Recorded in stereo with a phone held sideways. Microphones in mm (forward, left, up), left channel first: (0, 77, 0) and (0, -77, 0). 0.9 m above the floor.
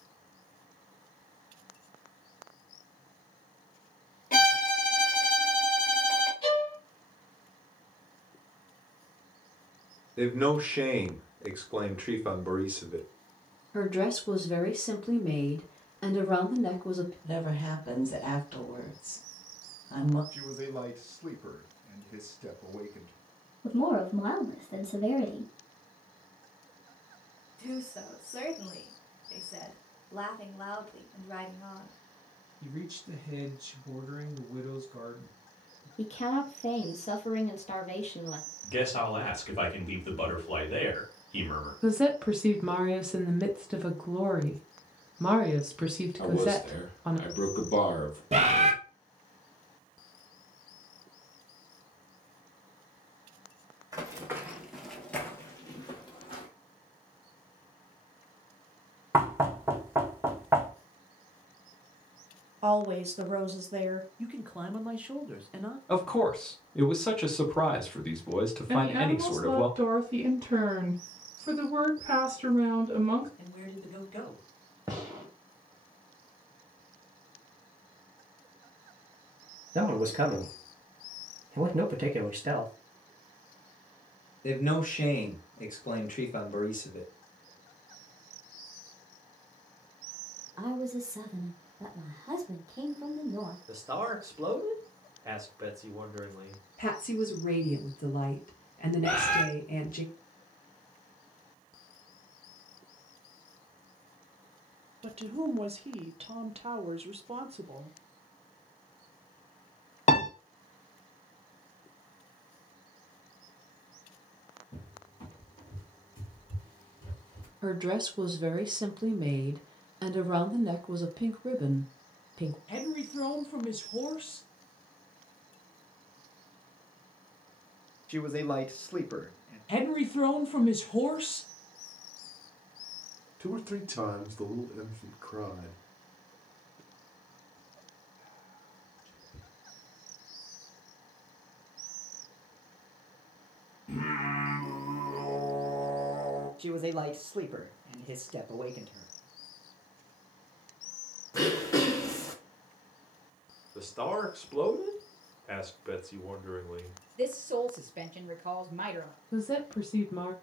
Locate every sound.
4.3 s a violin: 65° left (ahead or behind), 0.7 m
6.4 s a violin: 35° left (ahead or behind), 1.2 m
10.2 s a man speaking: 10° right (ahead or behind), 0.8 m
13.7 s a woman speaking: 10° left (ahead or behind), 0.8 m
17.2 s a woman speaking: 55° left (ahead or behind), 1.4 m
20.3 s a man speaking: 15° right (ahead or behind), 1.2 m
23.6 s a woman speaking: 45° left (ahead or behind), 1.6 m
27.6 s a woman speaking: 15° left (ahead or behind), 1.0 m
32.6 s a man speaking: 25° right (ahead or behind), 1.4 m
36.0 s a woman speaking: 50° left (ahead or behind), 0.8 m
38.6 s a man speaking: 45° left (ahead or behind), 1.4 m
41.8 s a woman speaking: 5° right (ahead or behind), 0.5 m
46.2 s a man speaking: 60° left (ahead or behind), 1.4 m
48.3 s a bird: 45° right (ahead or behind), 0.5 m
53.9 s running footsteps: 25° right (ahead or behind), 1.0 m; by 56.5 s 35° left (ahead or behind), 1.3 m
59.1 s knocking: 15° right (ahead or behind), 0.6 m
62.6 s a woman speaking: 45° right (ahead or behind), 0.8 m
64.2 s a man speaking: 10° right (ahead or behind), 0.6 m
65.9 s a man speaking: 5° left (ahead or behind), 0.8 m
68.7 s a woman speaking: 30° right (ahead or behind), 1.2 m
73.4 s a man speaking: 45° left (ahead or behind), 1.4 m
74.9 s a gunshot: 25° right (ahead or behind), 1.0 m
79.8 s a man speaking: 50° right (ahead or behind), 0.8 m
84.4 s a man speaking: 60° left (ahead or behind), 1.1 m
90.6 s a woman speaking: 20° right (ahead or behind), 0.8 m
93.7 s a man speaking: 20° right (ahead or behind), 1.0 m
96.8 s a woman speaking: 65° left (ahead or behind), 1.0 m
99.0 s a bird: 10° left (ahead or behind), 1.0 m
105.0 s a woman speaking: 40° right (ahead or behind), 0.5 m
110.1 s a piano: 45° left (ahead or behind), 0.6 m
114.7 s a cupboard door: 35° left (ahead or behind), 1.5 m
117.6 s a woman speaking: 30° right (ahead or behind), 0.6 m
122.7 s a woman speaking: 35° left (ahead or behind), 0.7 m
128.1 s a man speaking: 10° left (ahead or behind), 0.6 m
129.7 s a woman speaking: 35° left (ahead or behind), 0.7 m
133.4 s a man speaking: 15° right (ahead or behind), 0.8 m
138.2 s whispering: 45° left (ahead or behind), 1.5 m
143.9 s singing: 45° left (ahead or behind), 1.6 m
146.6 s a man speaking: 35° right (ahead or behind), 0.5 m
151.3 s throat clearing: 20° left (ahead or behind), 0.6 m
153.8 s a man speaking: centre (ahead or behind), 0.9 m
157.2 s a woman speaking: 60° right (ahead or behind), 0.6 m
159.3 s a woman speaking: 25° left (ahead or behind), 0.5 m